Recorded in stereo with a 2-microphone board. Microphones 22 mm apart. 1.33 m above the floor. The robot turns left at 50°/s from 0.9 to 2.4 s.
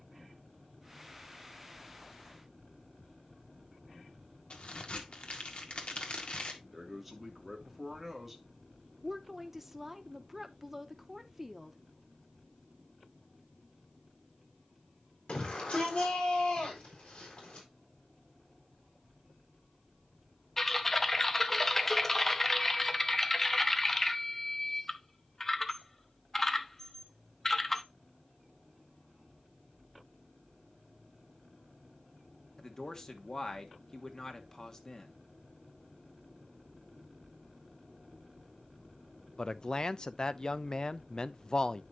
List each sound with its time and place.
4.5 s a crack: 60° left (ahead or behind), 1.6 m
6.6 s a man speaking: 5° right (ahead or behind), 2.5 m
9.0 s a woman speaking: 15° right (ahead or behind), 0.9 m
15.3 s a shout: 60° left (ahead or behind), 4 m
20.6 s typing on a keyboard: 15° left (ahead or behind), 0.7 m
32.6 s a man speaking: 30° left (ahead or behind), 1.3 m
39.4 s a man speaking: 40° left (ahead or behind), 0.6 m